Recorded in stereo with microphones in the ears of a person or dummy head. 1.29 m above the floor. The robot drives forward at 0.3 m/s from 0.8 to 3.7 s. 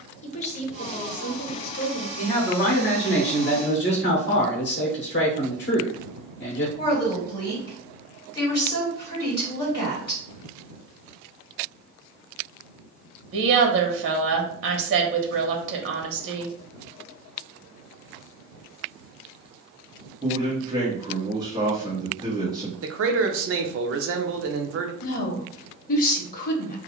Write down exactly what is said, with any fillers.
You have the right imagination that knows just how far it is safe to stray from the truth. And just Or a little bleak. They were so pretty to look at. The other fella, I said with reluctant honesty. Food and drink were most often the pivots of... The crater of Snaefell resembled an inverted... No, Lucy couldn't have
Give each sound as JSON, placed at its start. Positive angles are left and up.
{"t": 0.2, "sound": "a woman speaking", "side_deg": 40, "distance_m": 0.9}
{"t": 2.2, "sound": "a man speaking", "side_deg": 45, "distance_m": 0.8}
{"t": 6.8, "sound": "a woman speaking", "side_deg": 30, "distance_m": 1.5}
{"t": 13.3, "sound": "a woman speaking", "side_deg": -75, "distance_m": 0.8}
{"t": 20.2, "sound": "a man speaking", "side_deg": -20, "distance_m": 1.1}
{"t": 22.8, "sound": "a man speaking", "side_deg": -60, "distance_m": 0.5}
{"t": 25.0, "sound": "a woman speaking", "side_deg": 50, "distance_m": 0.6}